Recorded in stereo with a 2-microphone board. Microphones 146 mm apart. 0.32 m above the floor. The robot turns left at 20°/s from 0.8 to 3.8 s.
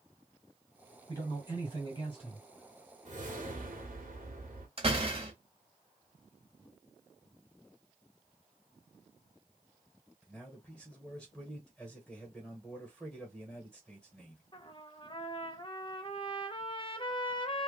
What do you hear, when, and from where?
1.1 s a man speaking: 25° left (ahead or behind), 2 m; by 2.5 s 40° left (ahead or behind), 2 m
3.0 s a whoosh: 60° right (ahead or behind), 1.2 m; by 4.7 s 75° right (ahead or behind), 1.2 m
4.8 s a door slam: 45° right (ahead or behind), 1.2 m
10.2 s a man speaking: 5° left (ahead or behind), 1.4 m
14.5 s a trumpet: 35° left (ahead or behind), 0.6 m